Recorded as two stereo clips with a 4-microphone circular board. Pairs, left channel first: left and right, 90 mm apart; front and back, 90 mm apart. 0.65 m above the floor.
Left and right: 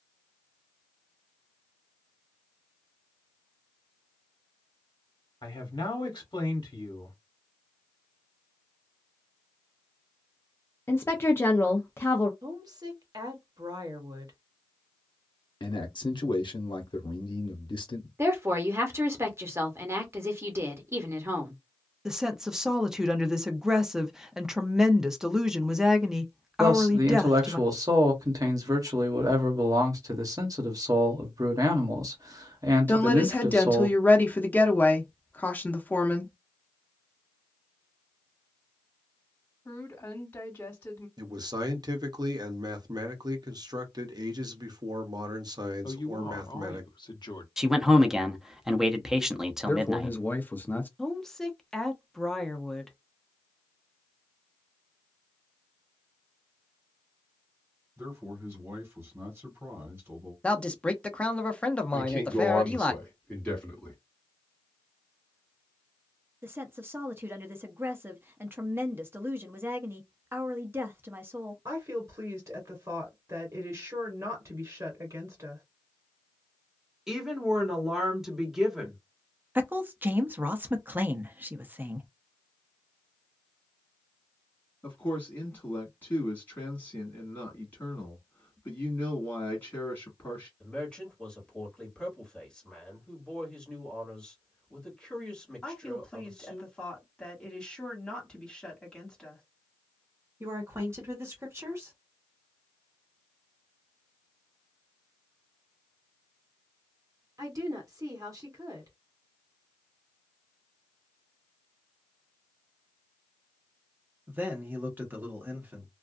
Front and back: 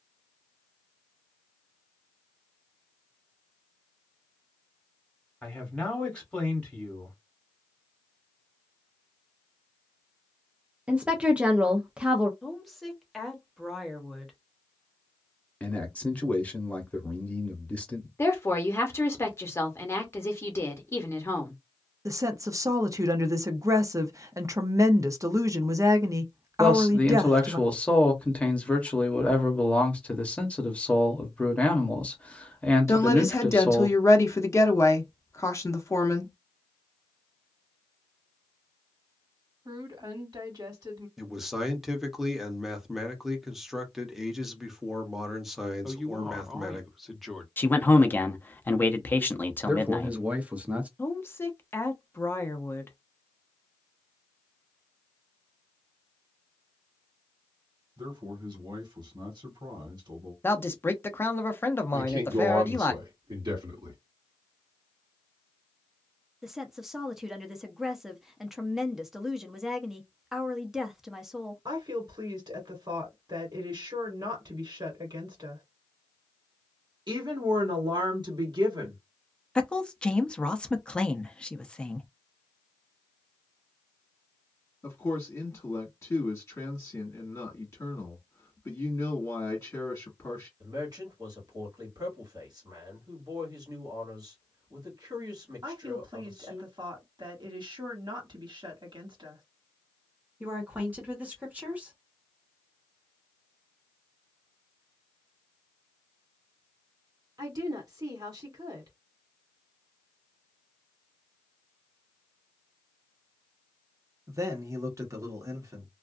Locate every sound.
5.4 s a man speaking: 75° left, 1.2 m
10.9 s a woman speaking: 115° left, 0.5 m
12.4 s a woman speaking: 90° right, 0.9 m
15.6 s a man speaking: 75° left, 1.1 m
18.2 s a woman speaking: 45° right, 1.0 m
22.1 s a woman speaking: 170° right, 0.6 m
26.6 s a man speaking: 70° right, 0.9 m
32.9 s a woman speaking: 30° left, 0.6 m
39.6 s a woman speaking: 150° left, 1.7 m
41.2 s a man speaking: 95° right, 0.8 m
45.8 s a woman speaking: 90° left, 0.9 m
47.6 s a man speaking: 15° right, 0.5 m
49.6 s a man speaking: 125° left, 0.6 m
51.0 s a woman speaking: 10° left, 0.6 m
58.0 s a man speaking: 150° right, 1.5 m
60.4 s a man speaking: 30° left, 0.5 m
61.9 s a man speaking: 165° left, 1.7 m
66.4 s a woman speaking: 95° right, 0.6 m
71.7 s a woman speaking: 140° right, 1.5 m
77.1 s a woman speaking: 170° right, 1.3 m
79.5 s a woman speaking: 60° right, 0.5 m
84.8 s a man speaking: 35° left, 1.3 m
90.6 s a man speaking: 165° left, 1.6 m
95.6 s a woman speaking: 170° left, 1.6 m
100.4 s a woman speaking: 120° right, 1.0 m
107.4 s a woman speaking: 135° right, 1.4 m
114.3 s a man speaking: 145° right, 1.1 m